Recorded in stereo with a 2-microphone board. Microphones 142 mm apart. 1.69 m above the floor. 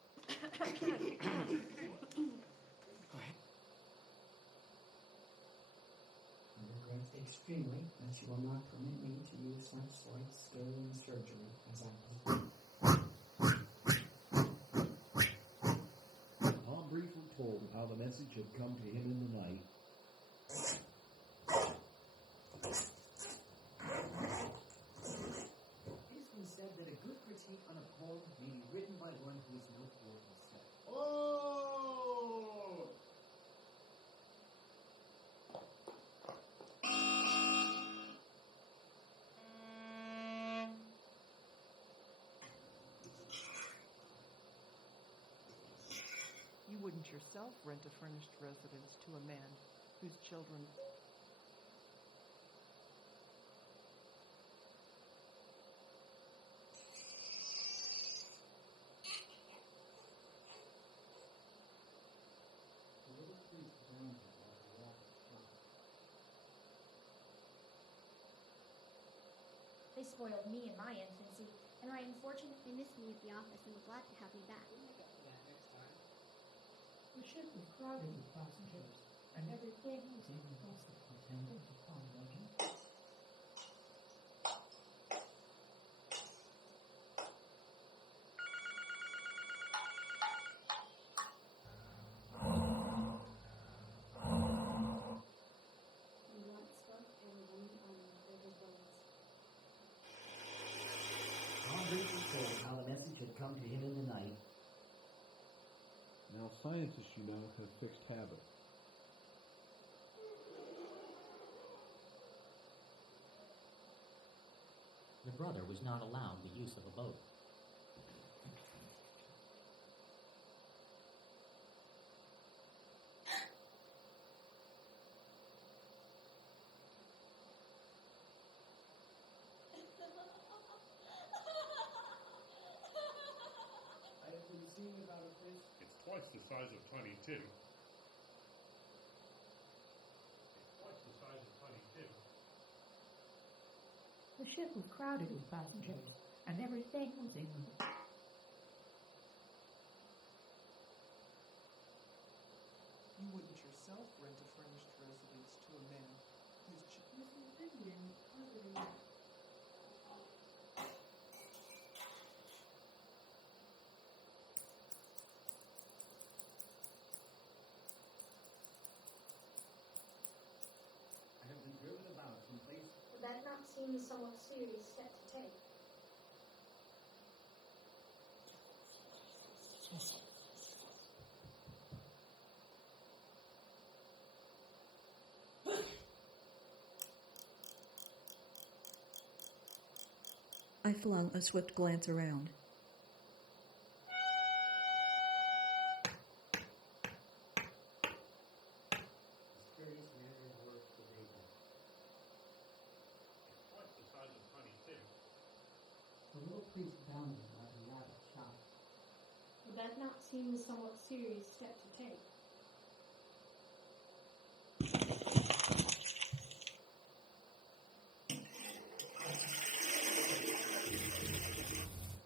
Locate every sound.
0.2 s throat clearing: 5° left (ahead or behind), 0.9 m
6.6 s a man speaking: 50° right (ahead or behind), 2.5 m
12.3 s a whoosh: 25° right (ahead or behind), 0.8 m
16.6 s a man speaking: 80° right, 1.0 m
20.5 s a zipper: 25° right (ahead or behind), 3 m
26.1 s a man speaking: 25° left (ahead or behind), 3.5 m
30.9 s a shout: 5° left (ahead or behind), 2 m
35.5 s running footsteps: 35° left (ahead or behind), 2.5 m; by 36.7 s 15° left (ahead or behind), 2.5 m
36.8 s an alarm: 60° left (ahead or behind), 2 m
39.4 s a violin: 5° left (ahead or behind), 1.3 m
42.4 s cutlery clinking: 50° left (ahead or behind), 4 m
46.7 s a woman speaking: 5° left (ahead or behind), 0.8 m
50.8 s a cowbell: 20° left (ahead or behind), 3 m
56.7 s a baby crying: 40° right (ahead or behind), 3.5 m
63.0 s a man speaking: 45° left (ahead or behind), 5.5 m
70.0 s a woman speaking: 5° left (ahead or behind), 2.5 m
72.7 s a woman speaking: 5° left (ahead or behind), 0.9 m
74.7 s a man speaking: 55° left (ahead or behind), 4.5 m
77.1 s a woman speaking: 10° left (ahead or behind), 5 m
82.6 s hammering: 60° right (ahead or behind), 4 m
88.4 s a phone ringing: 5° right (ahead or behind), 0.6 m
89.7 s dripping: 30° right (ahead or behind), 3 m
91.7 s breathing: 15° left (ahead or behind), 2 m
96.3 s a woman speaking: 50° right (ahead or behind), 3.5 m
100.0 s a hair dryer: 55° left (ahead or behind), 2 m
101.6 s a man speaking: 15° left (ahead or behind), 4.5 m
106.3 s a man speaking: 40° left (ahead or behind), 0.7 m
110.2 s a gasp: 45° left (ahead or behind), 2.5 m
115.2 s a man speaking: 35° left (ahead or behind), 1.0 m
118.0 s crumpling: 15° left (ahead or behind), 3.5 m
123.2 s a gasp: 45° left (ahead or behind), 3 m
129.7 s laughter: 45° left (ahead or behind), 1.8 m
134.2 s a man speaking: 35° left (ahead or behind), 5.5 m
135.8 s a man speaking: 75° left (ahead or behind), 1.5 m
140.5 s a man speaking: 5° left (ahead or behind), 4.5 m
144.4 s a woman speaking: 10° left (ahead or behind), 1.4 m
147.8 s a snare drum: 20° right (ahead or behind), 1.8 m
153.2 s a woman speaking: centre (ahead or behind), 2 m
157.1 s a woman speaking: 20° right (ahead or behind), 6 m
158.8 s dishes clattering: 50° left (ahead or behind), 3 m
164.6 s scissors: 60° right (ahead or behind), 1.2 m
171.4 s a man speaking: 15° right (ahead or behind), 3.5 m
173.1 s a woman speaking: 25° left (ahead or behind), 6.5 m
178.5 s whispering: 45° right (ahead or behind), 0.7 m
181.2 s knocking: 35° right (ahead or behind), 4 m
185.7 s a sneeze: 40° right (ahead or behind), 1.0 m
187.0 s a camera shutter: 20° right (ahead or behind), 0.7 m
190.8 s a woman speaking: 75° right (ahead or behind), 0.6 m
194.1 s a trumpet: 45° left (ahead or behind), 3.5 m
196.0 s hammering: 45° right (ahead or behind), 1.3 m
199.5 s a man speaking: 65° left (ahead or behind), 4 m
203.5 s a man speaking: 5° left (ahead or behind), 5 m
206.3 s a man speaking: 40° left (ahead or behind), 5.5 m
209.7 s a woman speaking: 45° left (ahead or behind), 3 m
214.8 s crumpling: 45° right (ahead or behind), 0.5 m
218.3 s a toilet flushing: 60° right (ahead or behind), 0.6 m
220.9 s a thud: 35° right (ahead or behind), 3 m